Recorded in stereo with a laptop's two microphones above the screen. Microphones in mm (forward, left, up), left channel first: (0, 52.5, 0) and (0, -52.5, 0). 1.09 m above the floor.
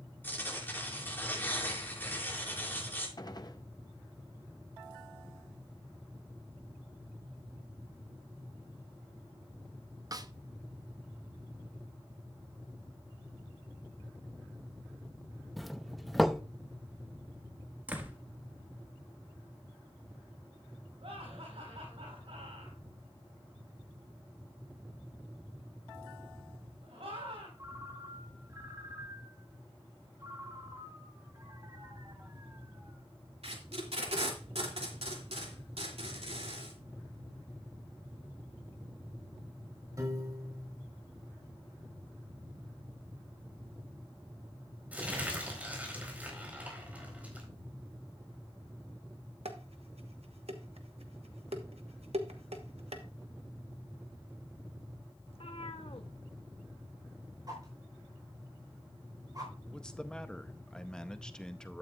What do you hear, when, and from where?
0.2 s tearing paper: 20° left (ahead or behind), 5 m
3.2 s a gunshot: 40° left (ahead or behind), 0.6 m
10.1 s a snare drum: 40° right (ahead or behind), 0.5 m
15.6 s a doorbell: centre (ahead or behind), 0.6 m
17.9 s a door slam: 15° right (ahead or behind), 1.6 m
21.0 s laughter: 70° right (ahead or behind), 4 m
27.6 s a ringtone: 30° right (ahead or behind), 3 m
33.4 s tape being pulled: 75° right (ahead or behind), 2.5 m
40.0 s a piano: 35° right (ahead or behind), 4 m
44.9 s crumpling: 15° right (ahead or behind), 4 m
49.5 s dishes clattering: 85° right, 1.2 m
55.3 s a cat meowing: 70° left (ahead or behind), 0.9 m
57.5 s a whoosh: 40° right (ahead or behind), 5 m
59.7 s a man speaking: 10° left (ahead or behind), 0.7 m